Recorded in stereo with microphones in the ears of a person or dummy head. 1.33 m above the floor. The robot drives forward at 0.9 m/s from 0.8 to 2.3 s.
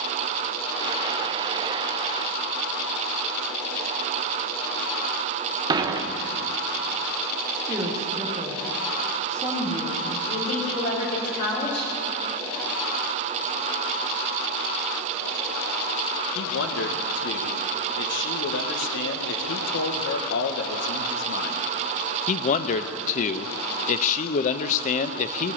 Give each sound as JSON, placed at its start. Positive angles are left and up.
{"t": 5.7, "sound": "dishes clattering", "side_deg": -20, "distance_m": 0.6}
{"t": 7.7, "sound": "a woman speaking", "side_deg": -15, "distance_m": 3.0}
{"t": 10.3, "sound": "a woman speaking", "side_deg": 40, "distance_m": 3.5}
{"t": 16.4, "sound": "a man speaking", "side_deg": 65, "distance_m": 1.6}
{"t": 22.3, "sound": "a man speaking", "side_deg": 40, "distance_m": 0.8}